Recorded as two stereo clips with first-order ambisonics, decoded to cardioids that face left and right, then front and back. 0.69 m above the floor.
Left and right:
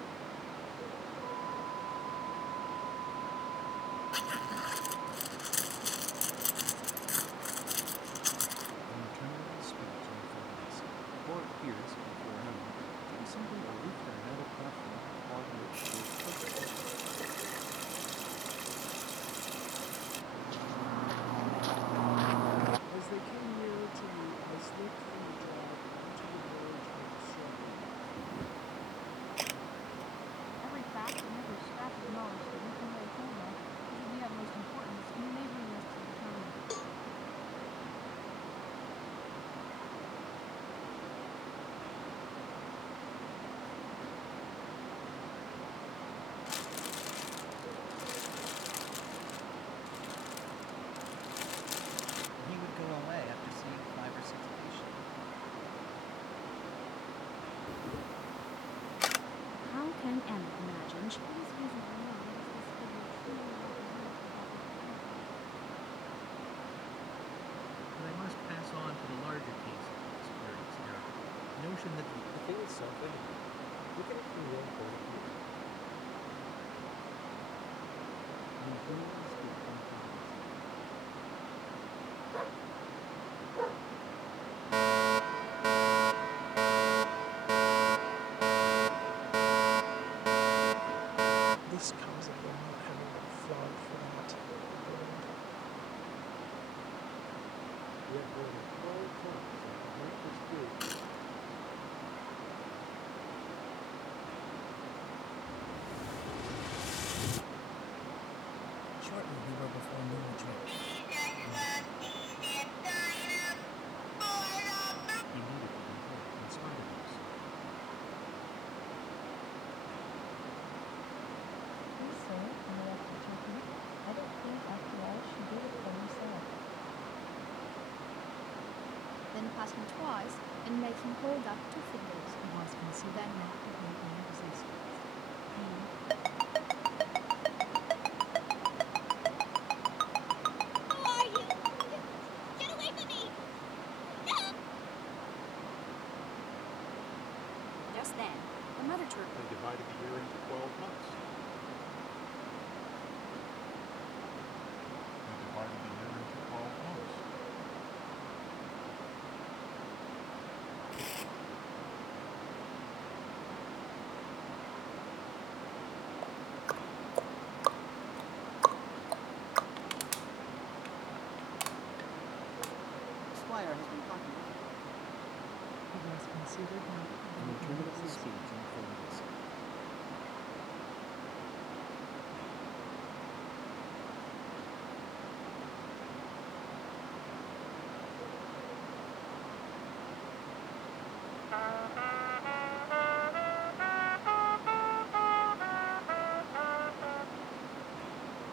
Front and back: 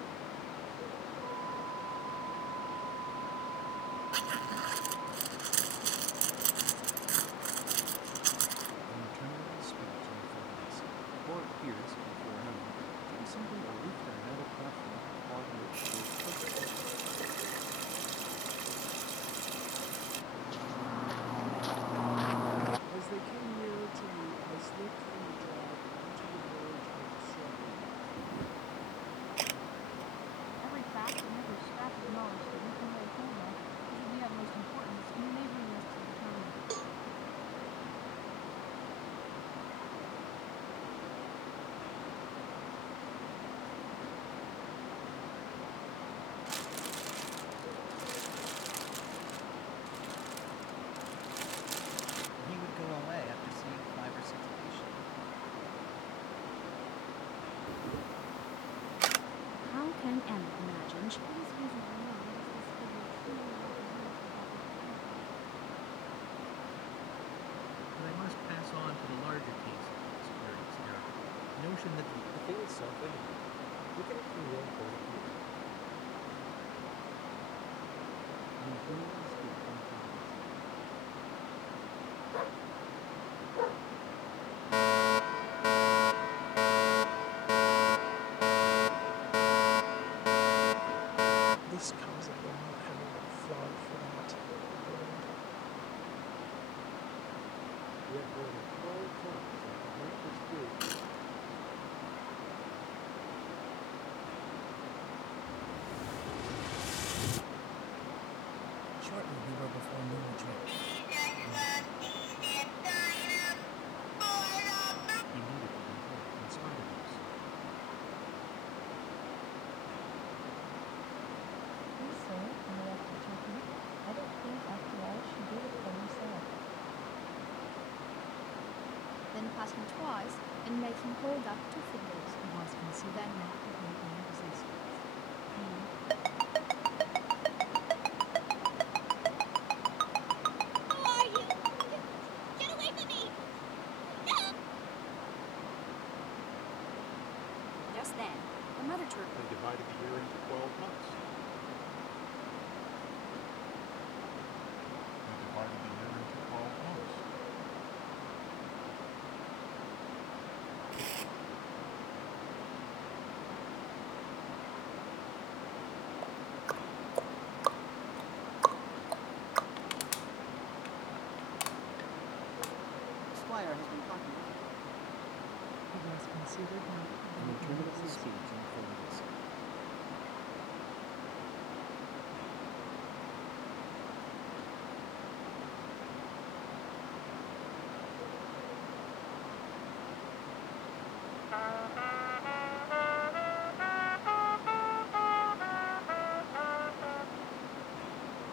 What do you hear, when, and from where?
1.2 s a flute: 130° right
4.1 s a zipper: 170° left
8.9 s a man speaking: 130° right
11.3 s a man speaking: 125° right
15.7 s a running tap: 165° right
20.3 s footsteps: 70° right; by 22.8 s 85° right
22.9 s a woman speaking: 115° left
28.2 s a camera shutter: 160° right
30.6 s a woman speaking: 15° left
36.7 s a cowbell: 150° left
46.5 s crumpling: 125° left
52.4 s a man speaking: 60° right
57.7 s a camera shutter: 160° left
59.7 s a woman speaking: 20° left
61.3 s a woman speaking: 135° left
68.0 s a man speaking: straight ahead
72.3 s a man speaking: 55° left
78.6 s a man speaking: 120° left
82.3 s a dog barking: 10° right
84.7 s a fire alarm: 30° right
91.7 s a woman speaking: 90° right
98.1 s a man speaking: 110° right
100.8 s a gunshot: 10° left
105.5 s an explosion: 35° left
109.0 s a man speaking: 130° left
110.7 s singing: 5° right
115.3 s a man speaking: 45° left
122.0 s a woman speaking: 110° left
129.3 s a woman speaking: 85° right
132.4 s a woman speaking: 75° right
136.1 s a ringtone: 140° right
140.9 s a shout: 155° left
147.9 s a woman speaking: 100° right
149.4 s a man speaking: 15° left
155.3 s a man speaking: 5° left
160.9 s tearing paper: 165° left
166.2 s ticking: 125° right
169.8 s crushing: 35° right
173.3 s a man speaking: 140° right
175.9 s a woman speaking: 140° right
177.4 s a man speaking: 165° right
191.5 s a trumpet: 55° right